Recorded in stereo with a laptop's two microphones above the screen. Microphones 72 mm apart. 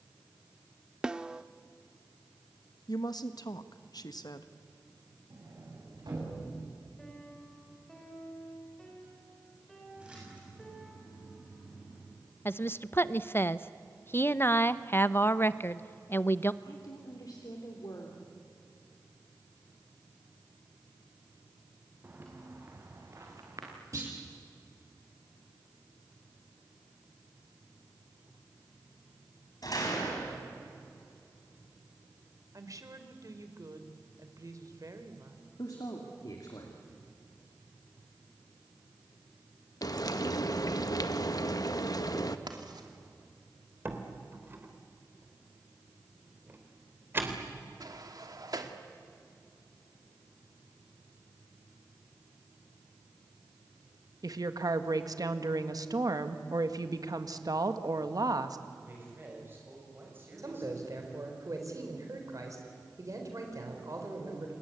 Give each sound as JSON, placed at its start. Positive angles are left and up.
{"t": 1.0, "sound": "a snare drum", "side_deg": -10, "distance_m": 0.6}
{"t": 2.9, "sound": "a woman speaking", "side_deg": 60, "distance_m": 1.3}
{"t": 5.3, "sound": "a sliding door", "side_deg": -80, "distance_m": 8.0}
{"t": 7.0, "sound": "a piano", "side_deg": 5, "distance_m": 5.0}
{"t": 9.9, "sound": "a splash", "side_deg": -15, "distance_m": 6.5}
{"t": 12.4, "sound": "a woman speaking", "side_deg": 30, "distance_m": 0.8}
{"t": 16.6, "sound": "a woman speaking", "side_deg": 65, "distance_m": 3.0}
{"t": 22.0, "sound": "footsteps", "side_deg": -25, "distance_m": 3.5}
{"t": 23.9, "sound": "a clunk", "side_deg": -45, "distance_m": 7.5}
{"t": 29.6, "sound": "a door slam", "side_deg": 60, "distance_m": 4.5}
{"t": 32.5, "sound": "a woman speaking", "side_deg": -50, "distance_m": 3.0}
{"t": 35.6, "sound": "a man speaking", "side_deg": 60, "distance_m": 2.5}
{"t": 39.8, "sound": "frying", "side_deg": 55, "distance_m": 1.3}
{"t": 42.5, "sound": "writing", "side_deg": -75, "distance_m": 2.5}
{"t": 43.9, "sound": "a door slam", "side_deg": -30, "distance_m": 3.5}
{"t": 47.8, "sound": "a sliding door", "side_deg": -60, "distance_m": 1.6}
{"t": 54.2, "sound": "a woman speaking", "side_deg": -60, "distance_m": 1.6}
{"t": 58.7, "sound": "a woman speaking", "side_deg": -30, "distance_m": 6.0}
{"t": 60.4, "sound": "a man speaking", "side_deg": -50, "distance_m": 4.0}